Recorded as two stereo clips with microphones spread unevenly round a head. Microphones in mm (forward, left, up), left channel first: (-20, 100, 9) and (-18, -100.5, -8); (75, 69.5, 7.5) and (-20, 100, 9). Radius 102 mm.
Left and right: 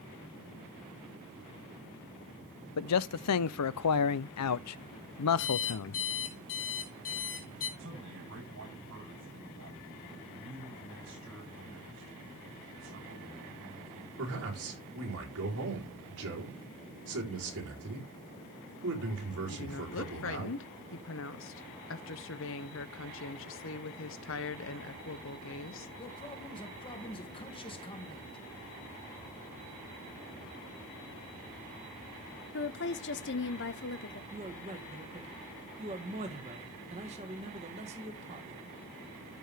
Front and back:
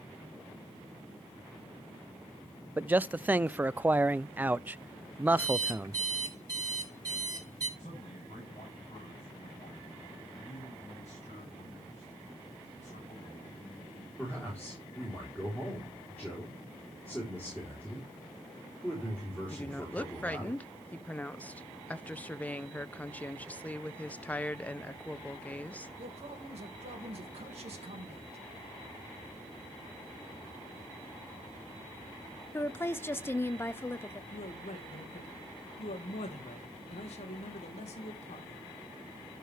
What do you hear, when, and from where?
2.8 s a man speaking: 85° left, 0.5 m
5.4 s an alarm clock: 110° left, 4 m
7.8 s a man speaking: 65° right, 8.5 m
14.2 s a man speaking: 100° right, 4 m
19.5 s a woman speaking: 60° left, 0.9 m
26.0 s a man speaking: 155° left, 2 m
32.5 s a woman speaking: 50° left, 0.7 m
34.3 s a man speaking: 30° right, 1.5 m